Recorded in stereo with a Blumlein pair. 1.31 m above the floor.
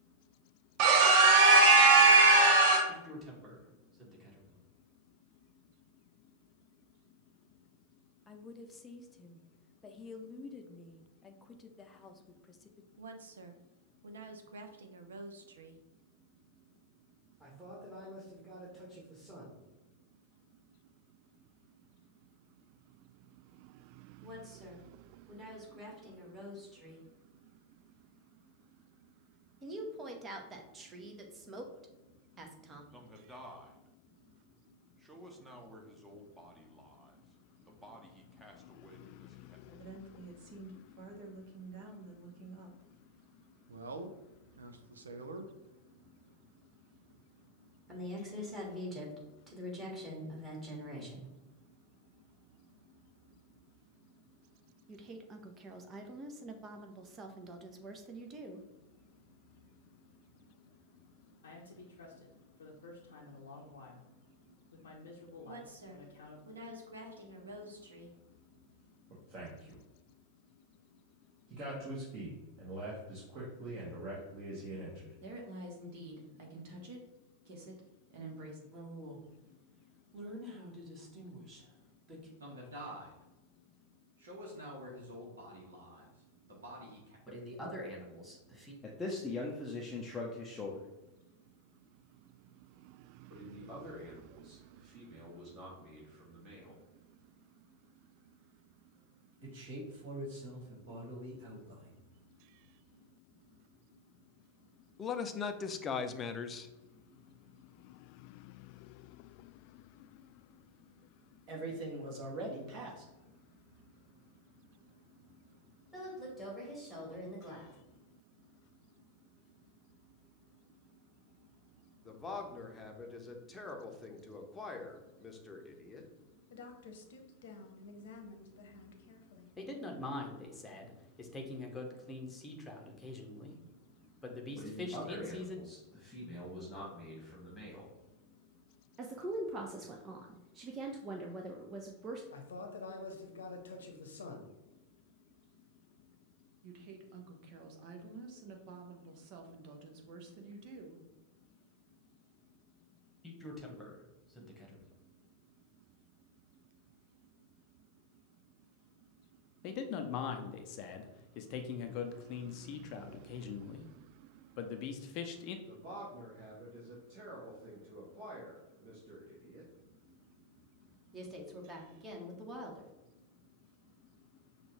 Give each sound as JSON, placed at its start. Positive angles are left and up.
{"t": 0.8, "sound": "a scream", "azimuth_deg": -40, "distance_m": 0.8}
{"t": 2.9, "sound": "a man speaking", "azimuth_deg": -25, "distance_m": 1.9}
{"t": 8.3, "sound": "a woman speaking", "azimuth_deg": 15, "distance_m": 0.7}
{"t": 13.0, "sound": "a woman speaking", "azimuth_deg": -65, "distance_m": 0.6}
{"t": 17.4, "sound": "a man speaking", "azimuth_deg": -10, "distance_m": 1.5}
{"t": 24.2, "sound": "a woman speaking", "azimuth_deg": -25, "distance_m": 2.0}
{"t": 29.6, "sound": "a woman speaking", "azimuth_deg": -25, "distance_m": 0.9}
{"t": 32.9, "sound": "a man speaking", "azimuth_deg": -10, "distance_m": 1.0}
{"t": 39.7, "sound": "a woman speaking", "azimuth_deg": -45, "distance_m": 1.3}
{"t": 43.7, "sound": "a man speaking", "azimuth_deg": -70, "distance_m": 0.5}
{"t": 47.9, "sound": "a woman speaking", "azimuth_deg": -20, "distance_m": 2.0}
{"t": 54.9, "sound": "a woman speaking", "azimuth_deg": -30, "distance_m": 0.7}
{"t": 61.4, "sound": "a man speaking", "azimuth_deg": 70, "distance_m": 0.7}
{"t": 65.4, "sound": "a woman speaking", "azimuth_deg": -70, "distance_m": 1.2}
{"t": 69.1, "sound": "a man speaking", "azimuth_deg": -35, "distance_m": 1.4}
{"t": 75.2, "sound": "a woman speaking", "azimuth_deg": -50, "distance_m": 1.3}
{"t": 78.7, "sound": "a woman speaking", "azimuth_deg": -25, "distance_m": 1.7}
{"t": 82.4, "sound": "a man speaking", "azimuth_deg": -60, "distance_m": 1.2}
{"t": 87.3, "sound": "a man speaking", "azimuth_deg": -5, "distance_m": 1.9}
{"t": 88.8, "sound": "a man speaking", "azimuth_deg": 10, "distance_m": 0.7}
{"t": 93.3, "sound": "a man speaking", "azimuth_deg": -30, "distance_m": 1.7}
{"t": 99.4, "sound": "a man speaking", "azimuth_deg": -55, "distance_m": 2.0}
{"t": 105.0, "sound": "a man speaking", "azimuth_deg": 20, "distance_m": 0.5}
{"t": 111.5, "sound": "a man speaking", "azimuth_deg": -40, "distance_m": 1.5}
{"t": 115.9, "sound": "a woman speaking", "azimuth_deg": -15, "distance_m": 2.0}
{"t": 122.0, "sound": "a man speaking", "azimuth_deg": 10, "distance_m": 0.9}
{"t": 126.5, "sound": "a woman speaking", "azimuth_deg": 60, "distance_m": 0.9}
{"t": 129.6, "sound": "a man speaking", "azimuth_deg": 10, "distance_m": 1.0}
{"t": 134.6, "sound": "a man speaking", "azimuth_deg": 0, "distance_m": 1.6}
{"t": 139.0, "sound": "a woman speaking", "azimuth_deg": -30, "distance_m": 0.5}
{"t": 142.3, "sound": "a man speaking", "azimuth_deg": 70, "distance_m": 0.9}
{"t": 146.6, "sound": "a woman speaking", "azimuth_deg": -45, "distance_m": 0.9}
{"t": 153.2, "sound": "a man speaking", "azimuth_deg": 5, "distance_m": 1.4}
{"t": 159.6, "sound": "a man speaking", "azimuth_deg": 40, "distance_m": 0.6}
{"t": 165.7, "sound": "a man speaking", "azimuth_deg": -45, "distance_m": 1.2}
{"t": 171.1, "sound": "a woman speaking", "azimuth_deg": -20, "distance_m": 1.2}